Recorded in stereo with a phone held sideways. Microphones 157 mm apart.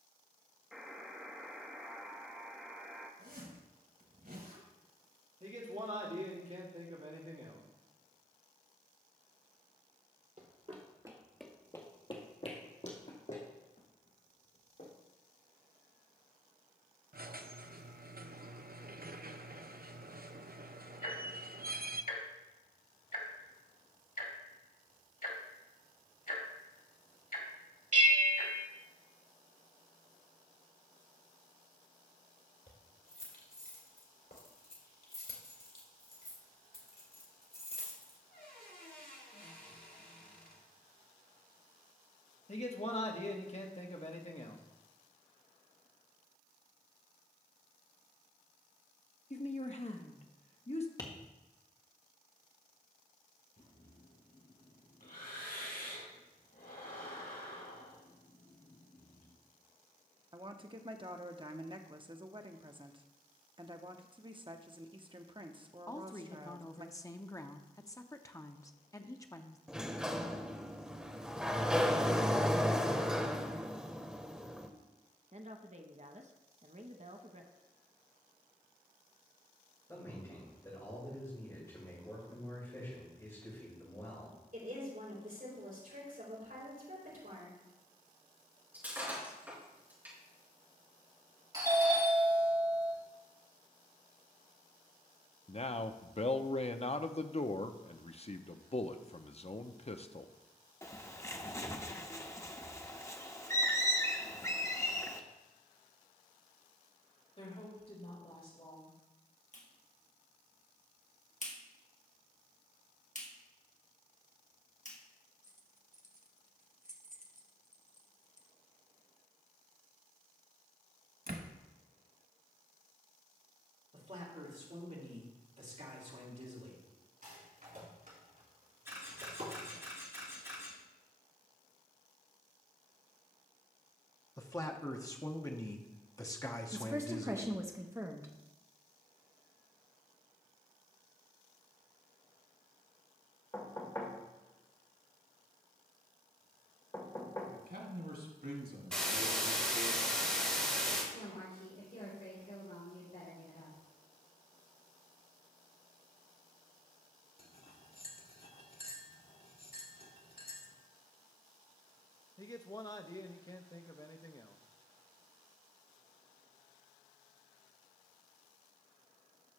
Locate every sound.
0.7 s a buzzer: centre (ahead or behind), 1.4 m
3.2 s a zipper: 80° right, 4 m
5.4 s a man speaking: 50° right (ahead or behind), 2.5 m
10.4 s running footsteps: 50° right (ahead or behind), 1.7 m; by 14.9 s 60° left (ahead or behind), 5 m
17.1 s a squeak: 70° right (ahead or behind), 0.5 m
21.0 s ticking: 60° left (ahead or behind), 1.6 m
27.9 s a bell: 50° right (ahead or behind), 1.1 m
32.7 s keys jangling: 70° left (ahead or behind), 2.5 m
38.3 s a squeak: 65° left (ahead or behind), 1.8 m
42.5 s a man speaking: 45° left (ahead or behind), 1.3 m
49.3 s a woman speaking: 45° left (ahead or behind), 1.1 m
51.0 s tapping: 25° left (ahead or behind), 1.5 m
53.6 s breathing: 85° left, 3 m
60.3 s a woman speaking: 35° right (ahead or behind), 0.7 m
65.9 s a woman speaking: 20° left (ahead or behind), 0.6 m
69.7 s a sliding door: 5° right (ahead or behind), 0.7 m
75.3 s a woman speaking: 45° right (ahead or behind), 0.9 m
79.9 s a man speaking: 20° left (ahead or behind), 4.5 m
84.5 s a woman speaking: 65° right (ahead or behind), 4 m
88.7 s breaking glass: 10° right (ahead or behind), 4.5 m
91.5 s a doorbell: 25° right (ahead or behind), 3 m
95.5 s a man speaking: 40° left (ahead or behind), 0.5 m
100.8 s a bird: 20° left (ahead or behind), 0.7 m
107.4 s a woman speaking: 40° left (ahead or behind), 4.5 m
109.5 s a clap: 50° left (ahead or behind), 1.7 m
115.4 s keys jangling: 65° right (ahead or behind), 1.2 m
121.3 s a door slam: 65° right (ahead or behind), 1.1 m
123.9 s a man speaking: 50° right (ahead or behind), 2.5 m
127.2 s a rattle: 55° right (ahead or behind), 3 m
128.8 s a camera shutter: 15° right (ahead or behind), 5 m
134.4 s a man speaking: 20° left (ahead or behind), 0.9 m
136.7 s a woman speaking: 20° right (ahead or behind), 0.9 m
143.5 s knocking: 20° left (ahead or behind), 2 m
147.5 s a man speaking: 75° right (ahead or behind), 2 m
148.9 s a hiss: 5° left (ahead or behind), 3 m
151.1 s a woman speaking: 70° left (ahead or behind), 3 m
157.4 s cutlery clinking: 75° left (ahead or behind), 1.6 m
162.4 s a man speaking: 25° left (ahead or behind), 0.6 m